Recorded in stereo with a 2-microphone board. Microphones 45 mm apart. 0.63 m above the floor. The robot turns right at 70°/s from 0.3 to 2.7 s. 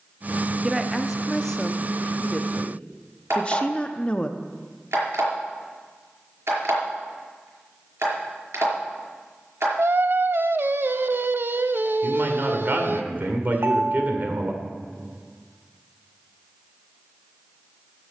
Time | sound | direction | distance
0.6 | a woman speaking | 15° right (ahead or behind) | 0.7 m
3.3 | an alarm clock | 75° right (ahead or behind) | 5 m
9.8 | singing | 60° right (ahead or behind) | 0.6 m
12.0 | a man speaking | 40° right (ahead or behind) | 2 m
13.5 | a ringtone | 60° right (ahead or behind) | 1.2 m